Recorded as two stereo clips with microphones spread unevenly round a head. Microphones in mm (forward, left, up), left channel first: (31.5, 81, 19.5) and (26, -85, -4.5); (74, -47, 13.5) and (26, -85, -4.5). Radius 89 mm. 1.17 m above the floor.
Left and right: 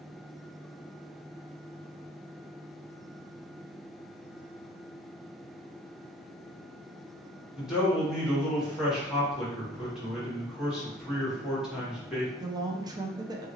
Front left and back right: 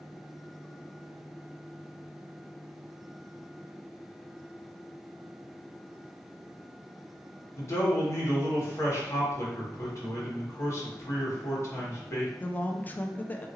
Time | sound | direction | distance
7.6 | a man speaking | 5° right | 1.5 m
12.4 | a woman speaking | 35° right | 0.5 m